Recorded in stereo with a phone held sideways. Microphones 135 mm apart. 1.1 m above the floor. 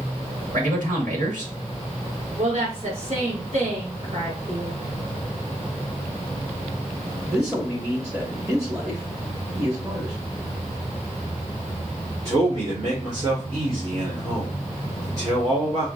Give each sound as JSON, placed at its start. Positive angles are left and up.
{"t": 0.5, "sound": "a man speaking", "side_deg": -85, "distance_m": 1.5}
{"t": 2.4, "sound": "a woman speaking", "side_deg": -55, "distance_m": 1.2}
{"t": 7.3, "sound": "a man speaking", "side_deg": -15, "distance_m": 1.0}
{"t": 12.2, "sound": "a man speaking", "side_deg": -40, "distance_m": 2.5}